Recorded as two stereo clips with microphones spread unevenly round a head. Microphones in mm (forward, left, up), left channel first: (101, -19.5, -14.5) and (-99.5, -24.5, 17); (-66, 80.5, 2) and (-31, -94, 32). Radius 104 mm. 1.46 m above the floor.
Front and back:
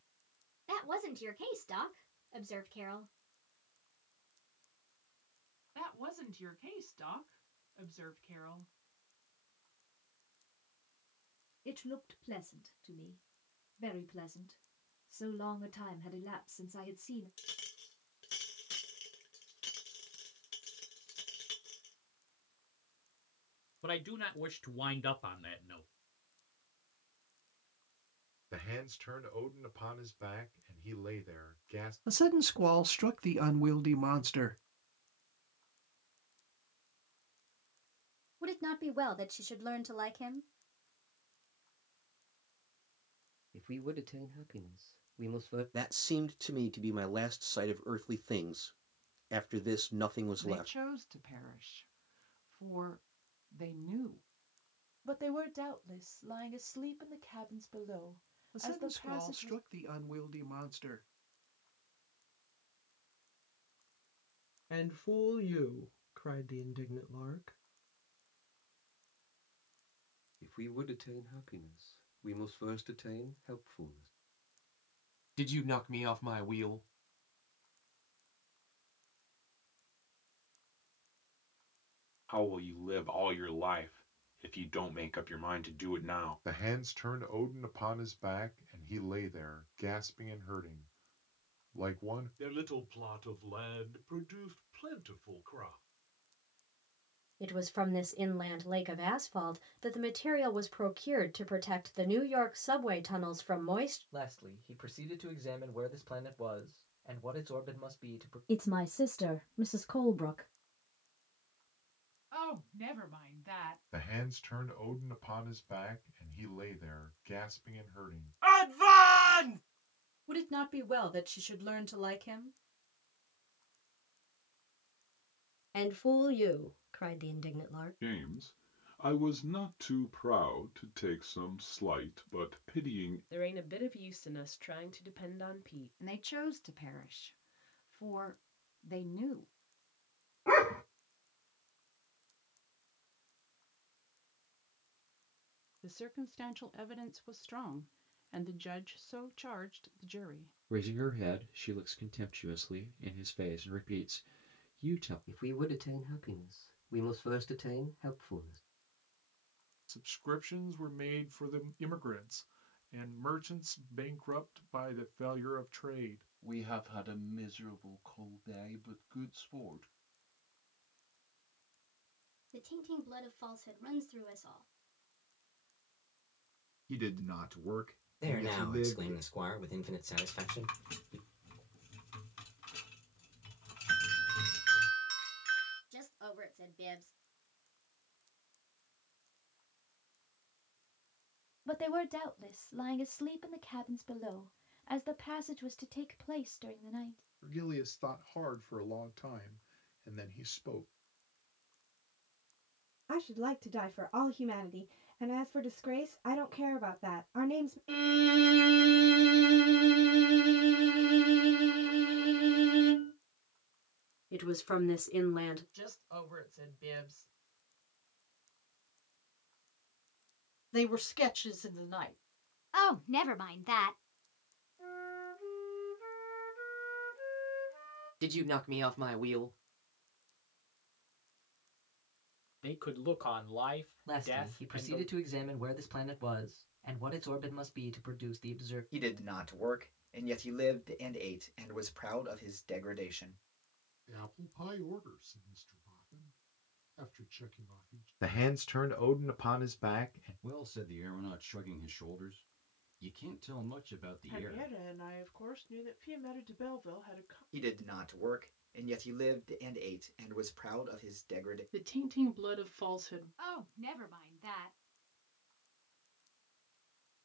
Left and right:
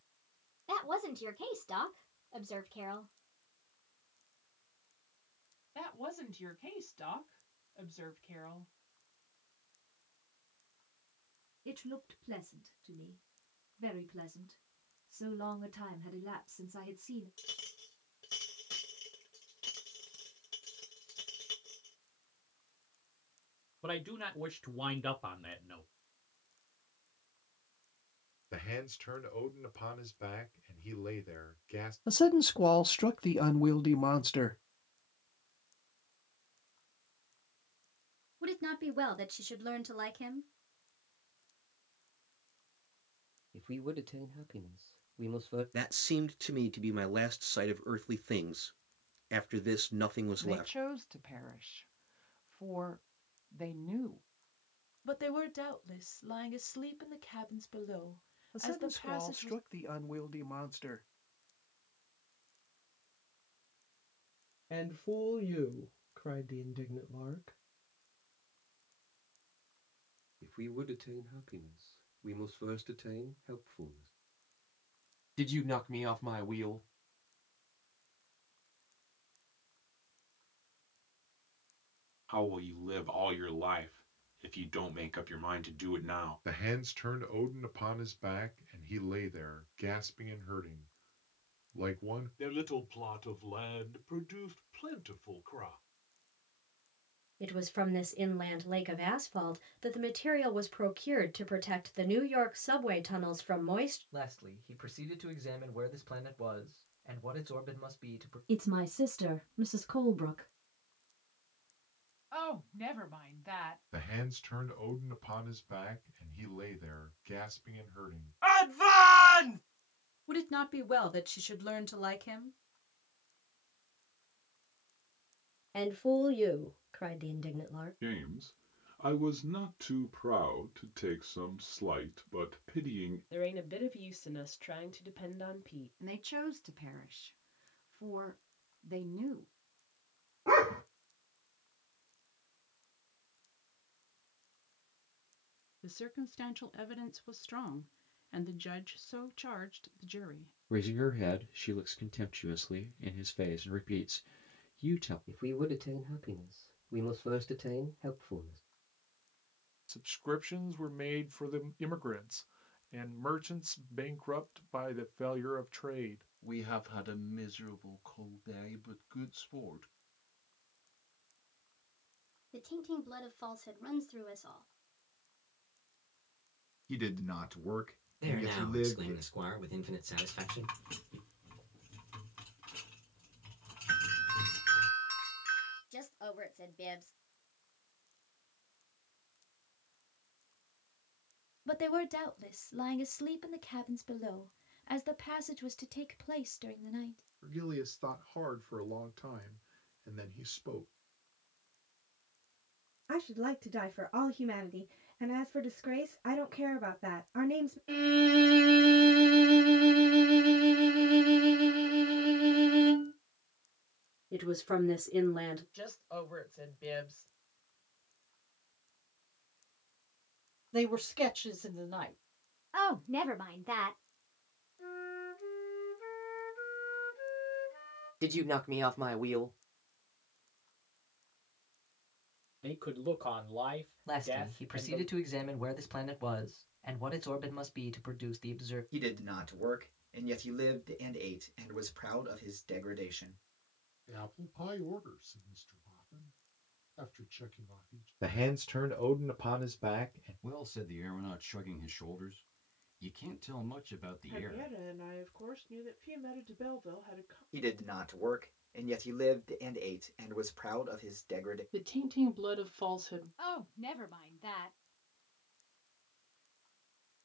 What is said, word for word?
That wasn't your case, Doc, observed Carol. That wasn't your case, Doc, observed Carol. It looked pleasant to me, very pleasant. So long a time had elapsed since I had seen... But I do not wish to wind up on that note. The hands turned Odin upon his back, and he lay there, gasping. A sudden squall struck the unwieldy monster. Would it not be well that she should learn to like him? If we would attain happiness, we must first... That seemed to me to be my last sight of earthly things. After this, nothing was they left. They chose to perish, for they knew. But they were doubtless lying asleep in the cabins below. A as sudden the squall struck the unwieldy monster. And fool you, cried the indignant lark. If we would attain happiness, we must first attain helpfulness. Did you knock me off my wheel? How will you live all your life if you don't make up your mind to do it now? The hands turned Odin upon his back, and he lay there, gasping and hurting, like one... Their little plot of land produced plentiful crop. It was from this inland lake of asphalt that the material was procured to protect the New York subway tunnels from moisture. Lastly, he proceeded to examine where this planet was, and what its orbit must be to... It's my sister, Missus Colebrook. Oh, never mind that. The hands turned Odin upon his back, and he lay there, gasping and hurting. Advance! Would it not be well that she should learn to like him? And fool you, cried the indignant lark. James, I was not too proud to take some slight but pitying... There ain't a bit of use in us trying to depend on Pete. And they chose to perish, for they knew. The circumstantial evidence was strong, and the judge so charged the jury. Raising her head, she looks contemptuously in his face and repeats, You tell... If we would attain happiness, we must first attain helpfulness. Subscriptions were made for the immigrants, and merchants bankrupt by the failure of trade. We have had a miserable cold day, but good sport. The tainting blood of falsehood runs through us all. He did not work. There now, exclaimed the squire with infinite satisfaction. Just over it, said Bibbs. But they were doubtless lying asleep in the cabins below, as the passage was to take place during the night. Virgilius thought hard for a long time, and then he spoke. I should like to die for all humanity, and as for disgrace, I don't care about that. Our name's... It was from this inland... Just over it, said Bibbs. They were sketches in the night. Oh, never mind that. Did you knock me off my wheel? They could look on life, Lastly, death... he proceeded to examine where this planet was, and what its orbit must be to produce the observed... He did not work, and yet he lived and ate, and was proud of his degradation. Apple pie order, said Mister Boffin, after checking off each... The hands turned Odin upon his back, and... Well, said the aeronaut, shrugging his shoulders, you can't tell much about the air. Henrietta and I, of course, knew that Fiametta de Belleville had a... He did not work, and yet he lived and ate, and was proud of his degradation. The tainting blood of falsehood. Oh, never mind that.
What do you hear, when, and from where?
0.7 s a woman speaking: 140° right, 1.0 m
5.8 s a woman speaking: 160° left, 1.3 m
11.7 s a woman speaking: 50° right, 0.8 m
17.4 s a clink: 25° left, 0.6 m
23.8 s a man speaking: 15° left, 0.6 m
28.5 s a man speaking: 145° left, 1.1 m
32.1 s a man speaking: 165° left, 0.5 m
38.4 s a woman speaking: 105° right, 0.9 m
43.5 s a man speaking: 130° right, 0.7 m
45.7 s a man speaking: 105° right, 0.5 m
50.4 s a woman speaking: 165° right, 0.7 m
55.0 s a woman speaking: 105° left, 0.7 m
58.5 s a man speaking: straight behind, 0.8 m
64.7 s a woman speaking: 30° left, 0.5 m
70.4 s a man speaking: 35° right, 0.9 m
75.4 s a man speaking: 10° left, 0.7 m
82.3 s a man speaking: 80° right, 1.0 m
86.5 s a man speaking: 105° right, 0.9 m
92.4 s a man speaking: 150° left, 1.1 m
97.4 s a woman speaking: 110° right, 1.0 m
104.1 s a man speaking: 100° right, 1.1 m
108.5 s a woman speaking: 75° right, 0.7 m
112.3 s a woman speaking: 160° right, 1.4 m
113.9 s a man speaking: 80° right, 1.6 m
118.4 s a shout: 170° right, 1.7 m
120.3 s a woman speaking: 125° left, 1.1 m
125.7 s a woman speaking: 15° left, 0.7 m
128.0 s a man speaking: 35° right, 0.7 m
133.3 s a woman speaking: 50° left, 0.5 m
136.0 s a woman speaking: 40° right, 0.8 m
140.5 s a dog barking: 85° right, 0.9 m
145.8 s a woman speaking: 100° left, 0.5 m
150.7 s a man speaking: 130° left, 0.6 m
155.3 s a man speaking: 10° right, 1.1 m
159.9 s a man speaking: 165° right, 0.7 m
166.4 s a man speaking: 115° left, 0.9 m
172.5 s a woman speaking: 170° right, 1.3 m
176.9 s a man speaking: 170° right, 1.8 m
178.2 s a man speaking: 75° right, 1.4 m
180.2 s a rattle: 10° right, 1.5 m
183.9 s a doorbell: 160° right, 0.8 m
185.9 s a woman speaking: 145° left, 0.9 m
191.7 s a woman speaking: 80° left, 0.6 m
197.4 s a man speaking: 45° right, 1.0 m
203.1 s a woman speaking: 115° right, 0.7 m
207.9 s a violin: 115° right, 1.1 m
214.3 s a woman speaking: 5° right, 1.1 m
215.7 s a woman speaking: 175° right, 1.5 m
220.7 s a man speaking: 10° right, 0.9 m
222.7 s a woman speaking: straight ahead, 0.5 m
224.8 s a flute: 110° left, 0.9 m
228.2 s a man speaking: 155° right, 1.0 m
232.6 s a man speaking: 10° right, 0.9 m
234.1 s a man speaking: 170° right, 1.7 m
238.9 s a man speaking: 90° right, 1.3 m
244.1 s a man speaking: 160° left, 1.3 m
248.2 s a man speaking: 10° right, 0.6 m
250.4 s a man speaking: 175° right, 1.7 m
254.3 s a woman speaking: 20° right, 0.9 m
257.5 s a man speaking: 155° right, 1.1 m
261.7 s a woman speaking: 145° right, 1.0 m
263.4 s a woman speaking: 160° left, 0.9 m